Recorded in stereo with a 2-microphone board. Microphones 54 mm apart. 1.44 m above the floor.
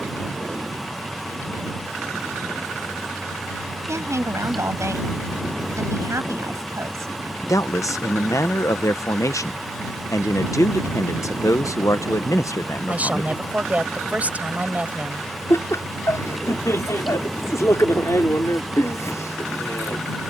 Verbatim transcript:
Can't hang around all day. They'll be happy, I suppose. Doubtless in the manner of their formation, and in a due dependence of those who are to administer them. I shall never forget the first time I met him. He's looking around, wondering.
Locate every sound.
3.9 s a woman speaking: 65° right (ahead or behind)
7.5 s a man speaking: 75° left (ahead or behind)
12.9 s a woman speaking: 25° right (ahead or behind)
15.5 s laughter: 70° left (ahead or behind)